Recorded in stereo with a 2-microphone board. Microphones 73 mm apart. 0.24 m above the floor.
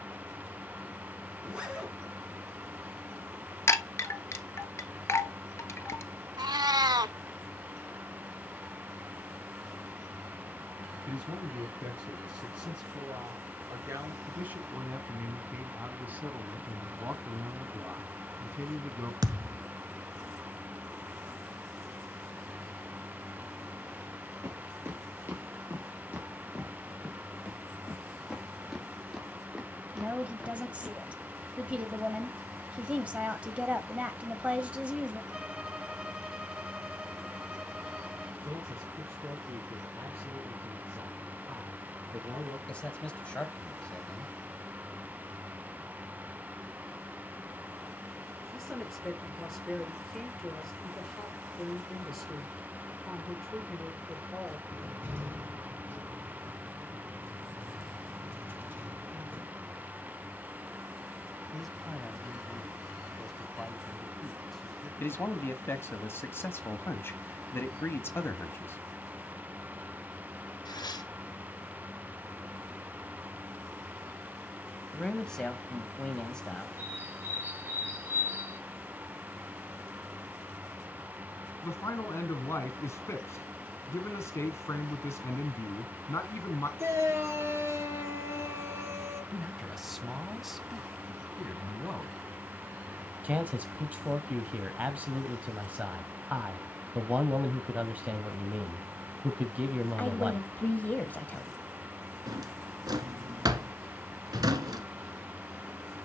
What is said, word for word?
It is one of the effects of the successful uh, gallop. The bishop one afternoon came out of the settlement and walked around the block, intending to go. No, he doesn't see it, repeated the woman. He thinks I ought to get up and act in the play just as usual. Francis pitched Sharkey was absolutely to his side. Ah, the boy will guess that's Mister Sharkey, said then. This unexpected prosperity came to us through the hot grain industry, upon which we entered the ball. His plan in brief was to fight and defeat Mister Sharkey. It is one of the effects of a successful hunch that it breeds other hunches. The room itself in Queen Anne style. The final end of life is fixed. Given the stage framed with this end in view, not even my... After a small speck appeared in the road. Chance has pitchforked you here absolutely to my side. I, the one woman who could understand what you mean, who could give your mama life. I waited three years, I tell you.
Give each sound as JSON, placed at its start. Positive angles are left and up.
{"t": 1.4, "sound": "a zipper", "side_deg": -15, "distance_m": 2.5}
{"t": 3.7, "sound": "a chime", "side_deg": 40, "distance_m": 1.1}
{"t": 6.4, "sound": "a cat meowing", "side_deg": -70, "distance_m": 0.6}
{"t": 11.1, "sound": "a man speaking", "side_deg": -25, "distance_m": 2.5}
{"t": 12.9, "sound": "a woman speaking", "side_deg": -40, "distance_m": 4.5}
{"t": 14.3, "sound": "a man speaking", "side_deg": -25, "distance_m": 1.8}
{"t": 19.2, "sound": "a thud", "side_deg": -65, "distance_m": 1.0}
{"t": 24.4, "sound": "footsteps", "side_deg": -40, "distance_m": 3.5}
{"t": 29.9, "sound": "a woman speaking", "side_deg": -15, "distance_m": 1.5}
{"t": 35.3, "sound": "a violin", "side_deg": -10, "distance_m": 1.0}
{"t": 38.4, "sound": "a man speaking", "side_deg": -35, "distance_m": 4.0}
{"t": 42.7, "sound": "a man speaking", "side_deg": 15, "distance_m": 1.1}
{"t": 48.5, "sound": "a woman speaking", "side_deg": 0, "distance_m": 5.5}
{"t": 54.7, "sound": "a cupboard door", "side_deg": -30, "distance_m": 2.5}
{"t": 61.5, "sound": "a man speaking", "side_deg": 0, "distance_m": 1.2}
{"t": 65.0, "sound": "a man speaking", "side_deg": 35, "distance_m": 1.3}
{"t": 70.7, "sound": "tearing paper", "side_deg": 75, "distance_m": 1.4}
{"t": 74.9, "sound": "a man speaking", "side_deg": 10, "distance_m": 1.5}
{"t": 76.8, "sound": "a bird", "side_deg": -35, "distance_m": 7.0}
{"t": 81.6, "sound": "a man speaking", "side_deg": 40, "distance_m": 2.5}
{"t": 86.8, "sound": "a shout", "side_deg": -35, "distance_m": 4.0}
{"t": 89.3, "sound": "a man speaking", "side_deg": -5, "distance_m": 2.0}
{"t": 93.2, "sound": "a man speaking", "side_deg": -20, "distance_m": 1.0}
{"t": 100.0, "sound": "a woman speaking", "side_deg": 25, "distance_m": 1.0}
{"t": 102.3, "sound": "a drawer", "side_deg": -65, "distance_m": 1.1}